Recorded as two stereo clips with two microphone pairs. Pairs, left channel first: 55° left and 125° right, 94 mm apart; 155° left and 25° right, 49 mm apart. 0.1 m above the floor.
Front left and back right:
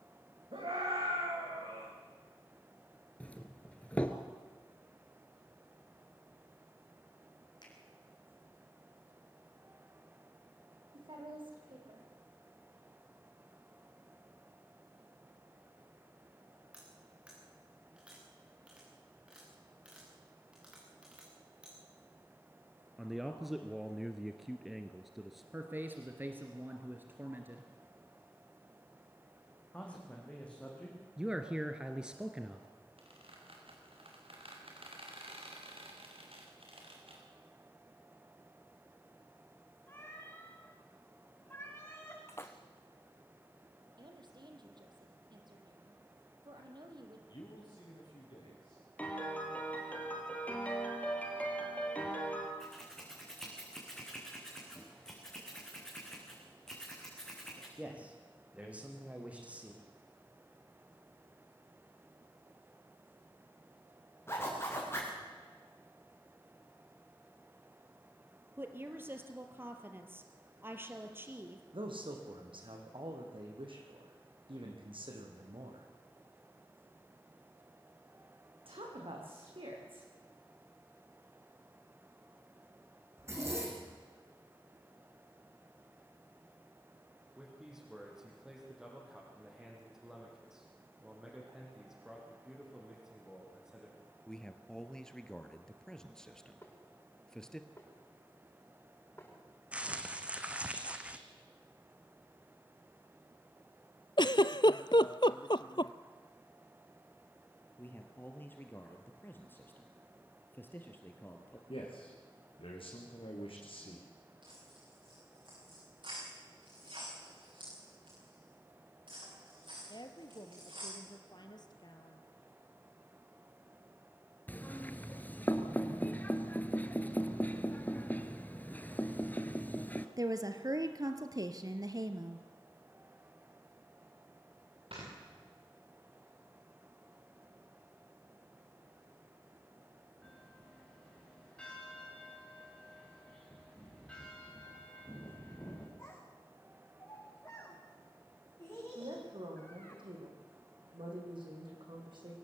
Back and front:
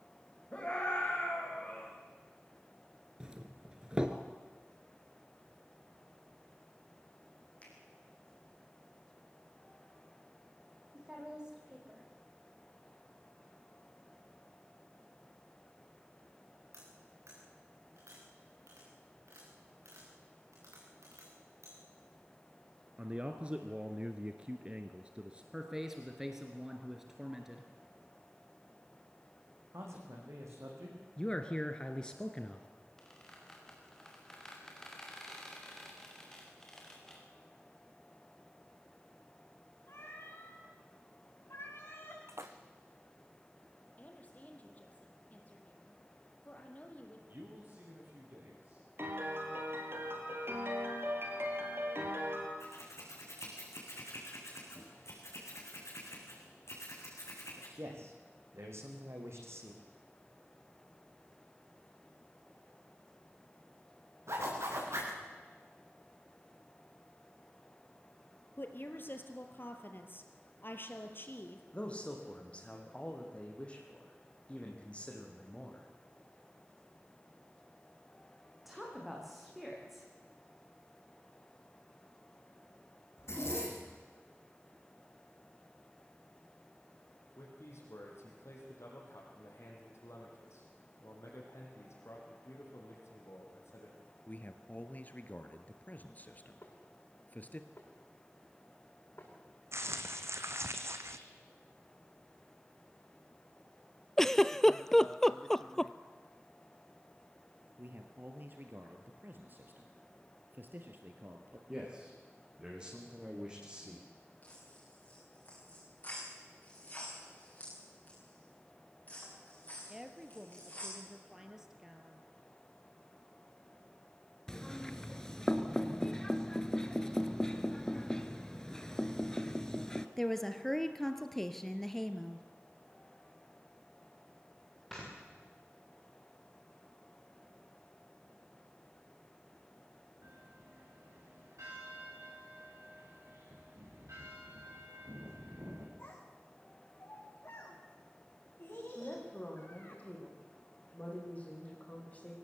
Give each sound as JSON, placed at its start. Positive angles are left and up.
{"t": 0.5, "sound": "a scream", "azimuth_deg": -140, "distance_m": 9.5}
{"t": 3.2, "sound": "a doorbell", "azimuth_deg": 10, "distance_m": 1.6}
{"t": 7.6, "sound": "a finger snap", "azimuth_deg": 90, "distance_m": 5.0}
{"t": 10.9, "sound": "a woman speaking", "azimuth_deg": -100, "distance_m": 5.5}
{"t": 16.7, "sound": "cutlery clinking", "azimuth_deg": -45, "distance_m": 7.5}
{"t": 23.0, "sound": "a man speaking", "azimuth_deg": -35, "distance_m": 1.2}
{"t": 25.5, "sound": "a man speaking", "azimuth_deg": -95, "distance_m": 1.8}
{"t": 29.7, "sound": "a man speaking", "azimuth_deg": -20, "distance_m": 6.0}
{"t": 31.2, "sound": "a man speaking", "azimuth_deg": 170, "distance_m": 1.2}
{"t": 33.0, "sound": "a squeak", "azimuth_deg": -125, "distance_m": 5.0}
{"t": 39.9, "sound": "a cat meowing", "azimuth_deg": 125, "distance_m": 8.0}
{"t": 42.3, "sound": "a splash", "azimuth_deg": -5, "distance_m": 1.7}
{"t": 44.0, "sound": "a woman speaking", "azimuth_deg": -155, "distance_m": 3.5}
{"t": 47.3, "sound": "a man speaking", "azimuth_deg": 15, "distance_m": 7.0}
{"t": 49.0, "sound": "a piano", "azimuth_deg": -15, "distance_m": 3.0}
{"t": 52.6, "sound": "scissors", "azimuth_deg": 140, "distance_m": 5.5}
{"t": 57.8, "sound": "a man speaking", "azimuth_deg": -50, "distance_m": 4.0}
{"t": 64.3, "sound": "a zipper", "azimuth_deg": -5, "distance_m": 7.0}
{"t": 68.6, "sound": "a woman speaking", "azimuth_deg": 175, "distance_m": 2.5}
{"t": 71.7, "sound": "a man speaking", "azimuth_deg": -145, "distance_m": 4.0}
{"t": 78.7, "sound": "a woman speaking", "azimuth_deg": -115, "distance_m": 7.0}
{"t": 83.2, "sound": "a zipper", "azimuth_deg": 175, "distance_m": 5.0}
{"t": 87.4, "sound": "a man speaking", "azimuth_deg": 150, "distance_m": 4.5}
{"t": 94.3, "sound": "a man speaking", "azimuth_deg": 135, "distance_m": 1.5}
{"t": 96.6, "sound": "dishes clattering", "azimuth_deg": 120, "distance_m": 8.0}
{"t": 99.7, "sound": "crumpling", "azimuth_deg": -45, "distance_m": 1.3}
{"t": 104.2, "sound": "a giggle", "azimuth_deg": 75, "distance_m": 0.5}
{"t": 107.8, "sound": "a man speaking", "azimuth_deg": 0, "distance_m": 1.8}
{"t": 111.7, "sound": "a man speaking", "azimuth_deg": 45, "distance_m": 4.0}
{"t": 114.4, "sound": "tearing paper", "azimuth_deg": -150, "distance_m": 9.0}
{"t": 119.9, "sound": "a woman speaking", "azimuth_deg": 50, "distance_m": 2.0}
{"t": 124.5, "sound": "knocking", "azimuth_deg": 95, "distance_m": 1.1}
{"t": 130.2, "sound": "a woman speaking", "azimuth_deg": -125, "distance_m": 1.4}
{"t": 134.9, "sound": "snoring", "azimuth_deg": -120, "distance_m": 10.0}
{"t": 140.2, "sound": "a bell", "azimuth_deg": -25, "distance_m": 8.5}
{"t": 146.0, "sound": "a child speaking", "azimuth_deg": 120, "distance_m": 6.5}
{"t": 148.9, "sound": "a woman speaking", "azimuth_deg": -150, "distance_m": 6.0}